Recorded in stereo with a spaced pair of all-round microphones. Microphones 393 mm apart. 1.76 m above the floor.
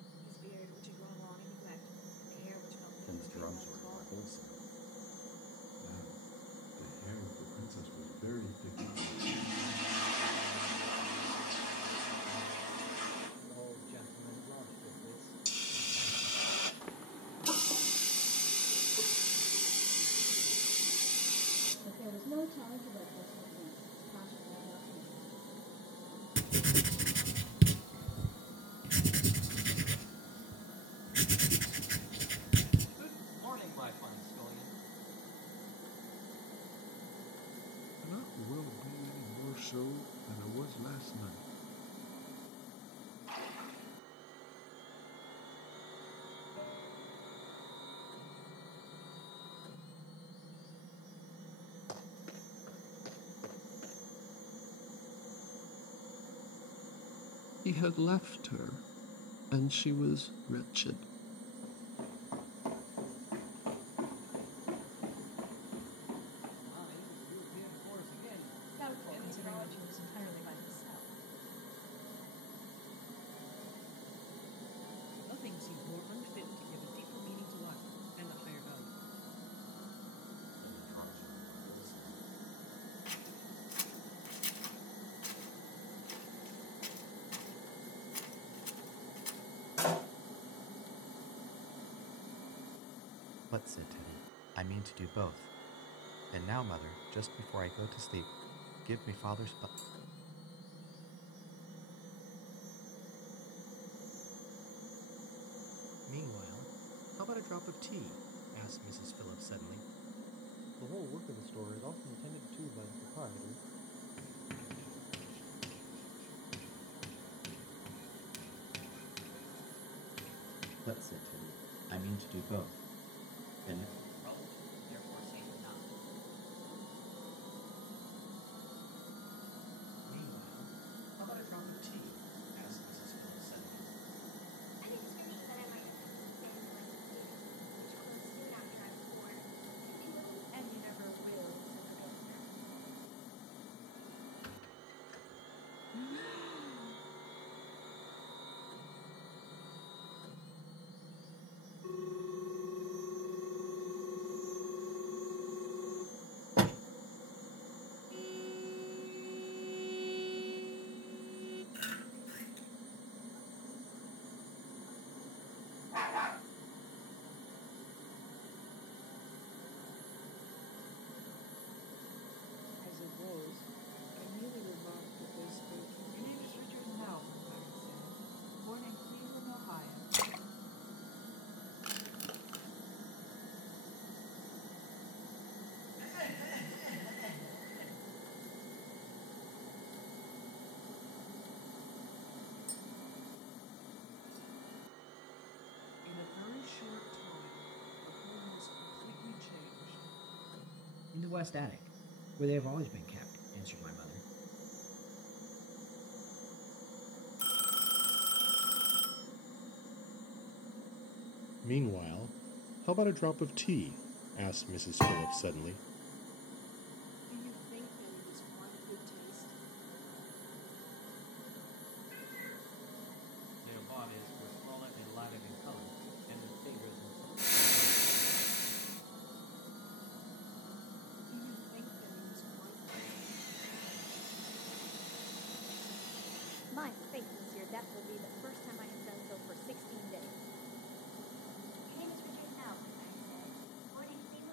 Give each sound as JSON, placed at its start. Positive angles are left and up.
{"t": 0.2, "sound": "a woman speaking", "side_deg": 25, "distance_m": 3.5}
{"t": 3.1, "sound": "a man speaking", "side_deg": 35, "distance_m": 0.9}
{"t": 5.8, "sound": "a man speaking", "side_deg": 35, "distance_m": 2.0}
{"t": 8.8, "sound": "a toilet flushing", "side_deg": 80, "distance_m": 5.5}
{"t": 13.4, "sound": "a man speaking", "side_deg": 25, "distance_m": 3.0}
{"t": 15.4, "sound": "a hiss", "side_deg": 50, "distance_m": 1.2}
{"t": 16.8, "sound": "a running tap", "side_deg": 5, "distance_m": 0.9}
{"t": 21.9, "sound": "a woman speaking", "side_deg": -5, "distance_m": 3.5}
{"t": 26.4, "sound": "writing", "side_deg": -30, "distance_m": 0.7}
{"t": 33.0, "sound": "a man speaking", "side_deg": 50, "distance_m": 4.0}
{"t": 38.0, "sound": "a man speaking", "side_deg": 45, "distance_m": 0.7}
{"t": 43.3, "sound": "a splash", "side_deg": 80, "distance_m": 7.0}
{"t": 46.5, "sound": "a guitar", "side_deg": 85, "distance_m": 5.0}
{"t": 51.9, "sound": "running footsteps", "side_deg": 25, "distance_m": 5.0}
{"t": 57.6, "sound": "a woman speaking", "side_deg": 45, "distance_m": 0.5}
{"t": 61.6, "sound": "running footsteps", "side_deg": 60, "distance_m": 4.5}
{"t": 66.5, "sound": "a man speaking", "side_deg": 70, "distance_m": 1.5}
{"t": 68.8, "sound": "a woman speaking", "side_deg": 70, "distance_m": 3.0}
{"t": 75.3, "sound": "a man speaking", "side_deg": 25, "distance_m": 1.0}
{"t": 80.6, "sound": "a man speaking", "side_deg": 65, "distance_m": 7.0}
{"t": 83.0, "sound": "scissors", "side_deg": 60, "distance_m": 1.1}
{"t": 89.8, "sound": "a door slam", "side_deg": 5, "distance_m": 4.0}
{"t": 93.5, "sound": "a man speaking", "side_deg": -65, "distance_m": 0.5}
{"t": 99.8, "sound": "tapping", "side_deg": 25, "distance_m": 5.0}
{"t": 106.1, "sound": "a man speaking", "side_deg": -50, "distance_m": 0.6}
{"t": 110.8, "sound": "a man speaking", "side_deg": -15, "distance_m": 0.7}
{"t": 114.2, "sound": "writing", "side_deg": 0, "distance_m": 2.0}
{"t": 120.8, "sound": "a man speaking", "side_deg": -15, "distance_m": 1.8}
{"t": 124.0, "sound": "a man speaking", "side_deg": 85, "distance_m": 7.0}
{"t": 130.1, "sound": "a man speaking", "side_deg": 85, "distance_m": 10.0}
{"t": 134.8, "sound": "a woman speaking", "side_deg": 45, "distance_m": 7.0}
{"t": 140.5, "sound": "a woman speaking", "side_deg": 55, "distance_m": 4.0}
{"t": 144.4, "sound": "a squeak", "side_deg": 35, "distance_m": 1.9}
{"t": 145.9, "sound": "a gasp", "side_deg": 45, "distance_m": 1.6}
{"t": 151.8, "sound": "a ringtone", "side_deg": 50, "distance_m": 1.3}
{"t": 156.6, "sound": "a door slam", "side_deg": -35, "distance_m": 0.9}
{"t": 158.1, "sound": "a violin", "side_deg": -15, "distance_m": 0.7}
{"t": 161.7, "sound": "chewing", "side_deg": 70, "distance_m": 6.0}
{"t": 165.9, "sound": "a dog barking", "side_deg": 75, "distance_m": 5.5}
{"t": 172.8, "sound": "a woman speaking", "side_deg": 20, "distance_m": 3.0}
{"t": 176.1, "sound": "a woman speaking", "side_deg": 55, "distance_m": 1.7}
{"t": 180.1, "sound": "a splash", "side_deg": 50, "distance_m": 0.6}
{"t": 181.8, "sound": "crushing", "side_deg": -35, "distance_m": 0.8}
{"t": 186.0, "sound": "laughter", "side_deg": 75, "distance_m": 6.0}
{"t": 192.7, "sound": "tapping", "side_deg": 5, "distance_m": 2.0}
{"t": 196.1, "sound": "a woman speaking", "side_deg": 55, "distance_m": 3.5}
{"t": 201.1, "sound": "a man speaking", "side_deg": -30, "distance_m": 1.2}
{"t": 207.4, "sound": "a phone ringing", "side_deg": 45, "distance_m": 1.2}
{"t": 211.6, "sound": "a man speaking", "side_deg": 20, "distance_m": 0.5}
{"t": 215.0, "sound": "a thud", "side_deg": 10, "distance_m": 2.0}
{"t": 217.3, "sound": "a woman speaking", "side_deg": 40, "distance_m": 3.0}
{"t": 222.1, "sound": "a cat meowing", "side_deg": 65, "distance_m": 5.5}
{"t": 223.6, "sound": "a man speaking", "side_deg": 55, "distance_m": 1.4}
{"t": 227.4, "sound": "frying", "side_deg": 25, "distance_m": 0.8}
{"t": 231.3, "sound": "a woman speaking", "side_deg": 75, "distance_m": 3.5}
{"t": 232.9, "sound": "sawing", "side_deg": 25, "distance_m": 4.5}
{"t": 236.7, "sound": "a woman speaking", "side_deg": 0, "distance_m": 0.9}
{"t": 241.9, "sound": "a woman speaking", "side_deg": 60, "distance_m": 5.5}